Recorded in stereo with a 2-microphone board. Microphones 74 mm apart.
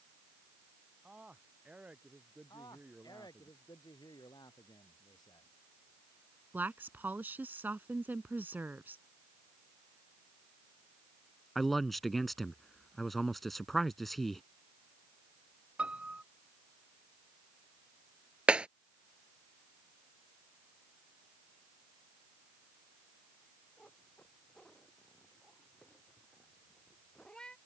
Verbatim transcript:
Ah, Eric, it is good to ah, hear your laugh. Eric, it is good to hear your laugh again, they said. Wax polishes, softens, and preserves. I lunged against him. I was almost as surprised as he.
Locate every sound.
1.0 s a man speaking: 15° right (ahead or behind); by 3.5 s 20° right (ahead or behind)
2.5 s a man speaking: 65° left (ahead or behind)
6.5 s a woman speaking: 25° right (ahead or behind)
11.6 s a man speaking: centre (ahead or behind)
15.8 s a piano: 15° right (ahead or behind)
18.5 s breaking glass: 15° right (ahead or behind)
23.8 s a cat meowing: 10° left (ahead or behind)